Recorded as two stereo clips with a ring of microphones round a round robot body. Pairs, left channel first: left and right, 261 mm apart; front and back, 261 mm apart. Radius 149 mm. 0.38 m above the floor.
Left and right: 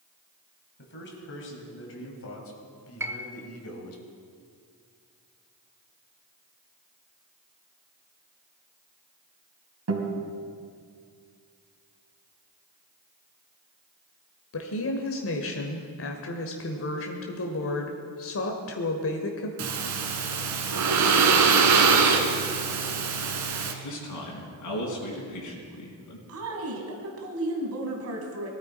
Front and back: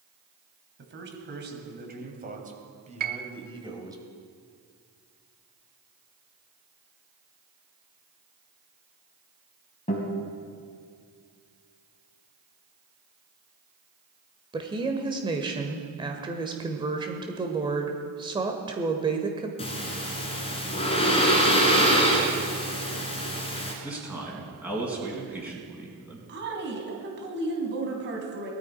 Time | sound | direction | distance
0.8 | a man speaking | 140° left | 3 m
3.0 | a piano | 165° right | 0.7 m
9.9 | a guitar | 65° right | 3 m
14.5 | a woman speaking | 110° left | 1.4 m
19.6 | breathing | 70° right | 1.9 m
23.8 | a man speaking | 95° left | 4 m
26.3 | a woman speaking | 130° right | 3 m